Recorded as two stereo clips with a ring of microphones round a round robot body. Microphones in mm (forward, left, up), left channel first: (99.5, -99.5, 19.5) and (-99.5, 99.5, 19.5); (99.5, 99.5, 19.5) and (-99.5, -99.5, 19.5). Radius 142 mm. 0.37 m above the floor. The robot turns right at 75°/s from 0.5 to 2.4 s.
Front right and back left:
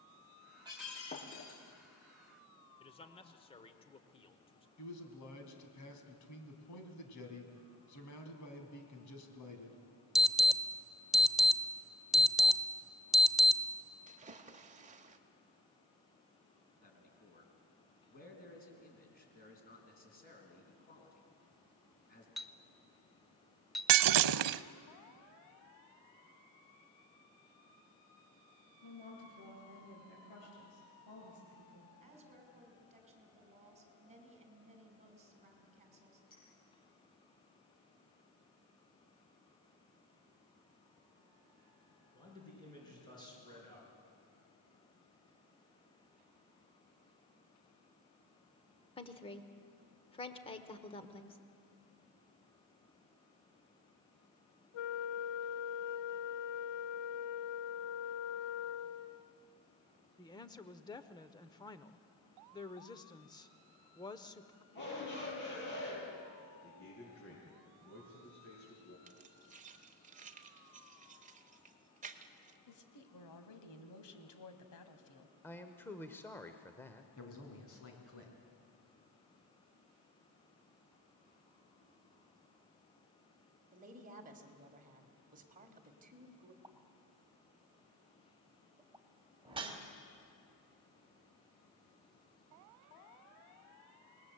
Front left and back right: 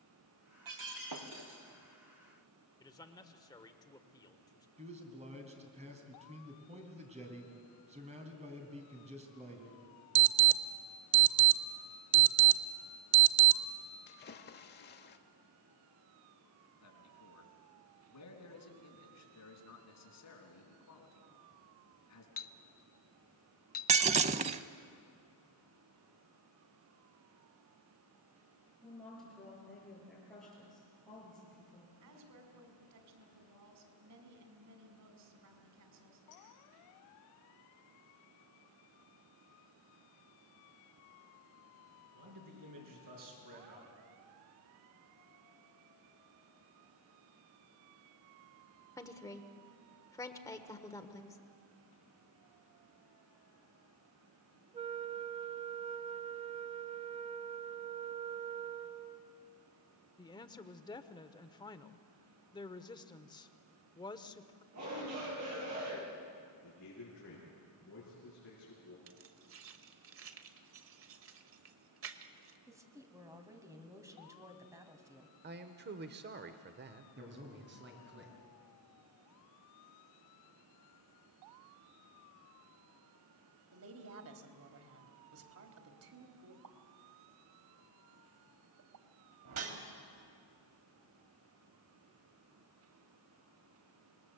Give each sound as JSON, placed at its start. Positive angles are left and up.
{"t": 0.7, "sound": "breaking glass", "azimuth_deg": -150, "distance_m": 3.5}
{"t": 2.8, "sound": "a man speaking", "azimuth_deg": -10, "distance_m": 1.3}
{"t": 4.8, "sound": "a man speaking", "azimuth_deg": -70, "distance_m": 3.0}
{"t": 10.2, "sound": "an alarm", "azimuth_deg": -135, "distance_m": 0.6}
{"t": 14.1, "sound": "a splash", "azimuth_deg": 80, "distance_m": 1.0}
{"t": 16.8, "sound": "a man speaking", "azimuth_deg": 15, "distance_m": 4.0}
{"t": 22.4, "sound": "a clink", "azimuth_deg": 45, "distance_m": 0.6}
{"t": 23.9, "sound": "breaking glass", "azimuth_deg": 155, "distance_m": 0.5}
{"t": 28.8, "sound": "a woman speaking", "azimuth_deg": -45, "distance_m": 9.5}
{"t": 32.0, "sound": "a woman speaking", "azimuth_deg": -160, "distance_m": 3.5}
{"t": 36.3, "sound": "a clink", "azimuth_deg": -20, "distance_m": 9.5}
{"t": 42.1, "sound": "a man speaking", "azimuth_deg": -120, "distance_m": 6.5}
{"t": 49.0, "sound": "a woman speaking", "azimuth_deg": -15, "distance_m": 1.2}
{"t": 54.7, "sound": "a flute", "azimuth_deg": -65, "distance_m": 0.9}
{"t": 60.2, "sound": "a woman speaking", "azimuth_deg": 0, "distance_m": 0.8}
{"t": 64.7, "sound": "a shout", "azimuth_deg": -100, "distance_m": 10.0}
{"t": 66.6, "sound": "a man speaking", "azimuth_deg": -5, "distance_m": 6.0}
{"t": 69.1, "sound": "keys jangling", "azimuth_deg": -165, "distance_m": 1.1}
{"t": 72.7, "sound": "a woman speaking", "azimuth_deg": -55, "distance_m": 2.0}
{"t": 75.4, "sound": "a man speaking", "azimuth_deg": -125, "distance_m": 0.9}
{"t": 77.2, "sound": "a man speaking", "azimuth_deg": -85, "distance_m": 4.0}
{"t": 83.7, "sound": "a woman speaking", "azimuth_deg": -165, "distance_m": 2.0}
{"t": 86.6, "sound": "a pop", "azimuth_deg": -150, "distance_m": 1.2}
{"t": 89.5, "sound": "a whoosh", "azimuth_deg": -155, "distance_m": 2.5}